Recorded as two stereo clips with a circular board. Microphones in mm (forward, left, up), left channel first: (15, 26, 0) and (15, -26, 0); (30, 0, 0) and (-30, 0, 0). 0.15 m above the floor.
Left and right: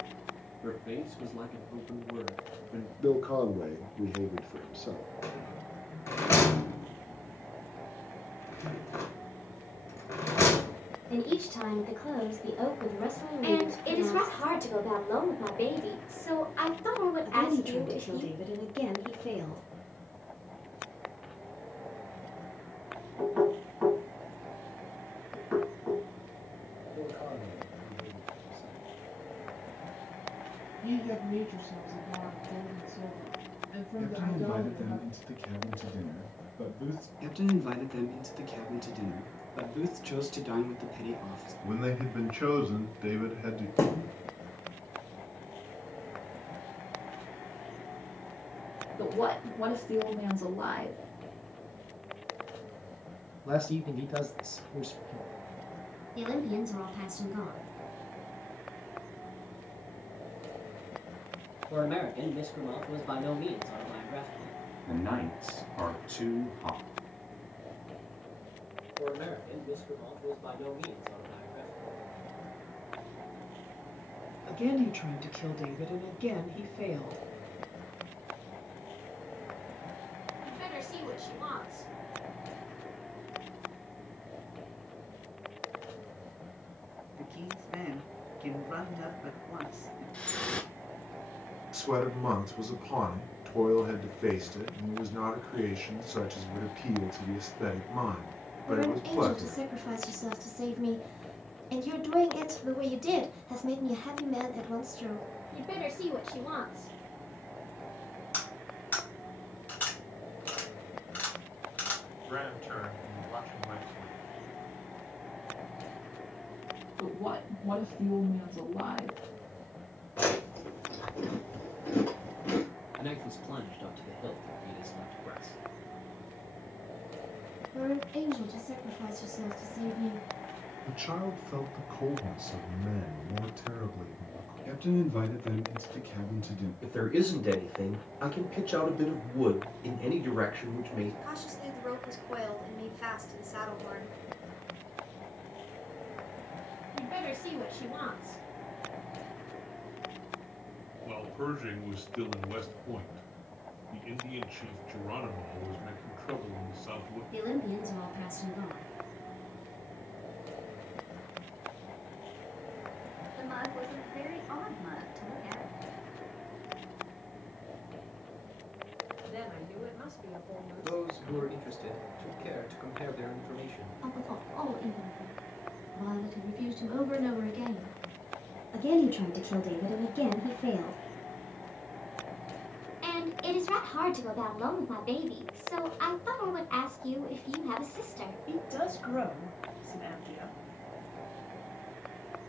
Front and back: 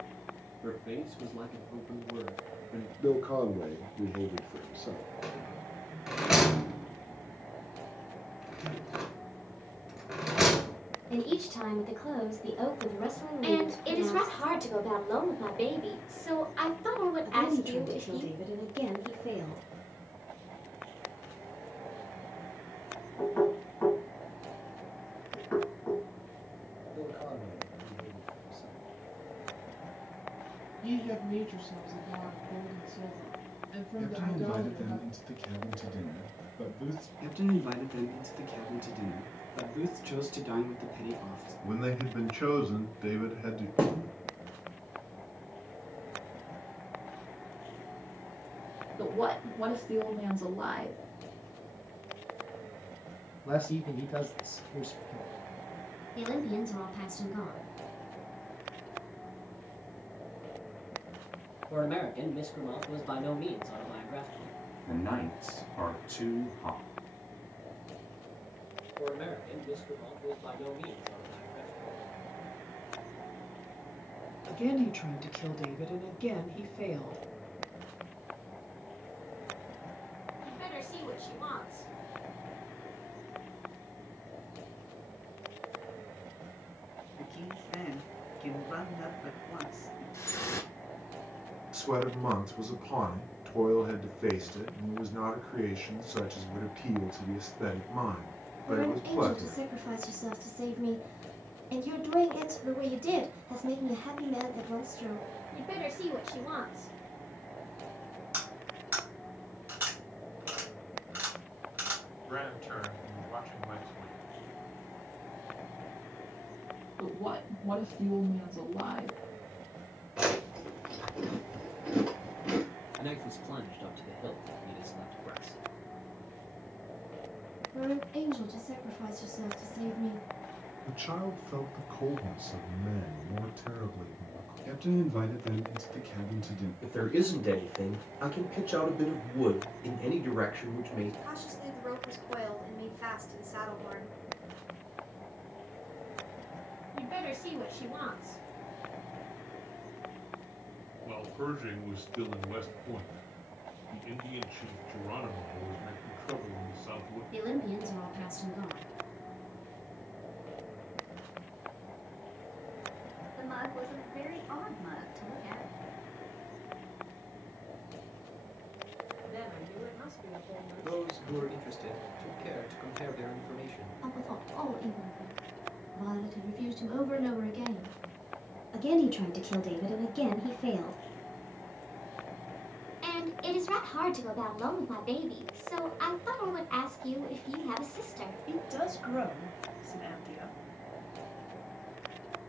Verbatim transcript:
Her face was like an open word when Bill Conway behaved for himself. And each time at the close, the oak with rustling leaves. And it is rather hard to go about alone with my baby, so I thought I would ask you tried to if kill you... David, and again he failed. Ye have made yourselves a god of gold and silver, and from the idolater invited them into the cabin to dinner, but Booth. Captain invited them into the cabin to dinner, but Booth chose to dine with the petty officer. When they had been chosen, David had to. But what? What if the old man's alive? Last evening he does this. Here's for him. The Olympians are all past and gone. For an American, Miss Grammont was by no means autobiographical. The nights are too hot. For an American, Miss Grammont was by no means autobiographical. Again he tried to kill David, and again he failed. You'd better see what she wants. The king's men can run up but once. Sweat of months was upon it, toil had defaced it, and it was not a creation such as would appeal to the aesthetic mind. But it was pleasant. For an angel to sacrifice yourself to save me, and your doing it the way you did has made me a happy man at one stroke. You'd better see what she wants. Graham turned and was watching Mike's wing. But what? What if the old man's alive? A knife was plunged up to the hilt that greeted his left breast. For an angel to sacrifice yourself to save me. The child felt the coldness of men more terribly than the cold. Captain invited them into the cabin to dinner. If there isn't anything, I can pitch out a bit of wood in any direction which may... Cautiously the rope was coiled and made fast to the saddle horn. You'd better see what she wants. While Pershing was still in West Point, the Indian chief Geronimo was making trouble in the southwest. The Olympians are all past and gone. The mug was a very odd mug to look at. Then I knew it must be Uncle Moose. Those who were interested took care to compare their information. Uncle thought all evil of you. Violet had refused him over and over again. Again he tried to kill David, and again he failed. And it is rather hard to go about alone with my baby, so I thought I would ask you if you have a sister. It does grow, said Anthea.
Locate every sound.
0.6 s a man speaking: 130° left, 1.2 m
3.0 s a man speaking: 160° left, 1.1 m
5.2 s a rattle: 100° left, 0.8 m
11.1 s a woman speaking: 80° left, 1.1 m
13.4 s a woman speaking: 95° left, 2.0 m
17.2 s a woman speaking: 150° left, 1.8 m
23.2 s knocking: 40° right, 1.4 m
26.9 s a man speaking: 100° left, 1.7 m
30.8 s a woman speaking: 85° left, 2.5 m
34.0 s a man speaking: 70° left, 1.6 m
37.2 s a man speaking: 170° left, 1.2 m
41.6 s a man speaking: 125° right, 1.1 m
43.8 s a thud: 115° left, 0.9 m
49.0 s a woman speaking: 115° left, 2.0 m
53.5 s a man speaking: 35° left, 1.2 m
56.1 s a woman speaking: 35° right, 1.5 m
61.7 s a man speaking: 60° left, 1.3 m
64.9 s a man speaking: 50° left, 1.3 m
69.0 s a man speaking: 75° left, 2 m
74.5 s a woman speaking: 60° left, 1.3 m
80.4 s a woman speaking: 15° right, 1.5 m
87.2 s a man speaking: 80° right, 1.1 m
90.1 s dripping: 30° left, 0.5 m
91.7 s a man speaking: 150° right, 1.1 m
98.7 s a woman speaking: 165° right, 1.2 m
105.5 s a woman speaking: 155° left, 1.5 m
108.3 s cutlery clinking: 135° left, 1.4 m
112.3 s a man speaking: 75° left, 1.7 m
117.0 s a woman speaking: 135° left, 2 m
120.2 s chewing: 110° left, 2 m
123.0 s a man speaking: 135° left, 2 m
127.7 s a woman speaking: 145° left, 1.1 m
130.8 s a man speaking: 145° right, 1.6 m
134.7 s a man speaking: 105° left, 2 m
136.8 s a man speaking: 140° left, 1.9 m
141.2 s a woman speaking: 160° right, 1.5 m
146.9 s a woman speaking: 135° left, 1.9 m
151.0 s a man speaking: 165° right, 1.2 m
157.3 s a woman speaking: 120° left, 2.5 m
163.4 s a woman speaking: 125° right, 1.1 m
169.2 s a woman speaking: 170° right, 1.5 m
170.8 s a man speaking: 95° left, 1.3 m
174.0 s a woman speaking: 110° right, 1.0 m
178.7 s a woman speaking: 85° left, 1.7 m
183.0 s a woman speaking: 65° left, 1.3 m
188.5 s a woman speaking: 105° left, 1.6 m